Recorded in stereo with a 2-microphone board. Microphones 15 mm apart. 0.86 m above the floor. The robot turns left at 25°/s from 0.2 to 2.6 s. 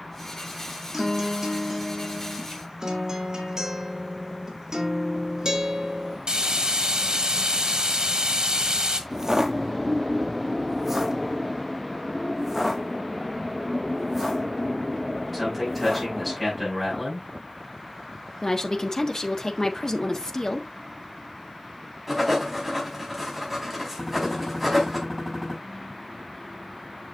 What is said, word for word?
Something touching Miss Captain Ratlin? Then I shall be content if she will take my present one of steel.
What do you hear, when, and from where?
0.9 s a guitar: 5° right, 2.5 m; by 6.2 s 45° right, 2.5 m
6.3 s frying: 75° right (ahead or behind), 1.4 m
9.1 s footsteps: 40° right (ahead or behind), 1.2 m; by 16.3 s 5° right (ahead or behind), 6.5 m
15.3 s a man speaking: 15° left (ahead or behind), 5 m
18.4 s a woman speaking: 45° left (ahead or behind), 1.2 m
22.1 s writing: centre (ahead or behind), 4.5 m
24.0 s a gunshot: 10° right (ahead or behind), 7 m